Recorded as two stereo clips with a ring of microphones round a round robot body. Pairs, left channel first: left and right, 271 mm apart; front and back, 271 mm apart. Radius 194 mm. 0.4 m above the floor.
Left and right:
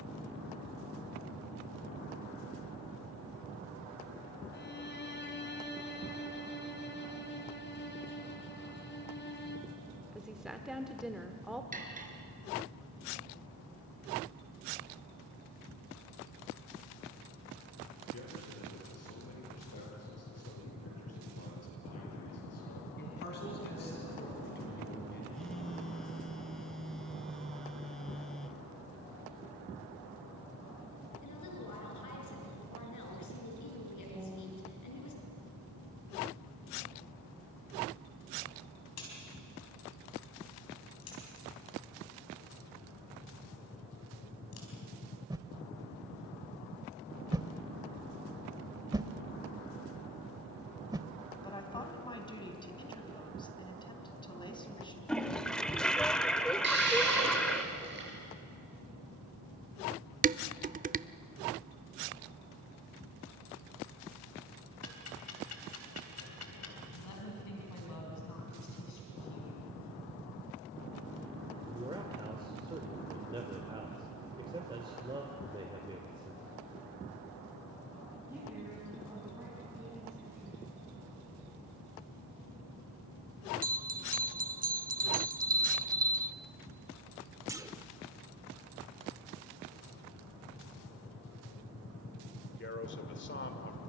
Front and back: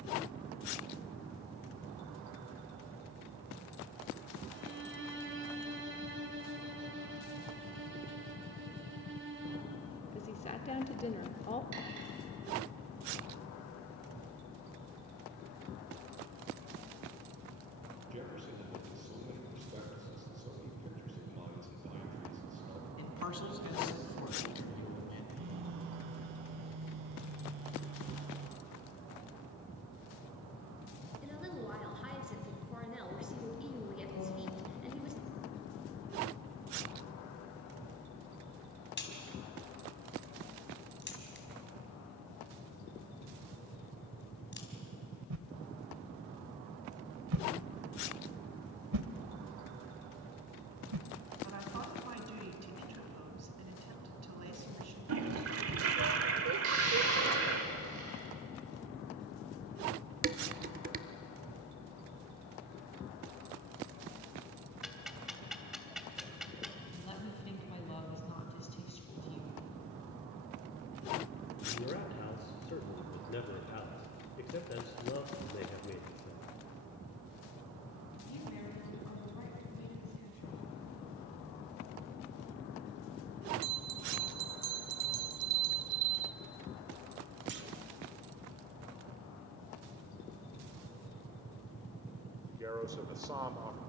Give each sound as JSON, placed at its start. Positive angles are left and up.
{"t": 4.5, "sound": "a violin", "azimuth_deg": 140, "distance_m": 3.5}
{"t": 10.1, "sound": "a woman speaking", "azimuth_deg": -5, "distance_m": 1.0}
{"t": 11.7, "sound": "cutlery clinking", "azimuth_deg": -150, "distance_m": 3.5}
{"t": 18.1, "sound": "a man speaking", "azimuth_deg": 115, "distance_m": 8.0}
{"t": 23.0, "sound": "a man speaking", "azimuth_deg": 30, "distance_m": 3.5}
{"t": 25.3, "sound": "a phone buzzing", "azimuth_deg": 180, "distance_m": 1.2}
{"t": 31.2, "sound": "a woman speaking", "azimuth_deg": 95, "distance_m": 5.0}
{"t": 34.1, "sound": "a piano", "azimuth_deg": -5, "distance_m": 1.4}
{"t": 39.0, "sound": "a crack", "azimuth_deg": 45, "distance_m": 4.0}
{"t": 45.3, "sound": "a whoosh", "azimuth_deg": -165, "distance_m": 1.1}
{"t": 51.4, "sound": "a woman speaking", "azimuth_deg": 160, "distance_m": 3.5}
{"t": 55.1, "sound": "a toilet flushing", "azimuth_deg": 175, "distance_m": 1.3}
{"t": 56.6, "sound": "a hiss", "azimuth_deg": -140, "distance_m": 7.5}
{"t": 60.2, "sound": "dishes clattering", "azimuth_deg": -140, "distance_m": 0.5}
{"t": 64.8, "sound": "ticking", "azimuth_deg": 90, "distance_m": 3.0}
{"t": 66.9, "sound": "a woman speaking", "azimuth_deg": 65, "distance_m": 4.0}
{"t": 71.6, "sound": "a man speaking", "azimuth_deg": -25, "distance_m": 1.3}
{"t": 78.3, "sound": "a woman speaking", "azimuth_deg": -5, "distance_m": 4.0}
{"t": 83.6, "sound": "a bell", "azimuth_deg": -155, "distance_m": 0.6}
{"t": 87.5, "sound": "a clunk", "azimuth_deg": -165, "distance_m": 1.3}
{"t": 92.5, "sound": "a man speaking", "azimuth_deg": 110, "distance_m": 1.8}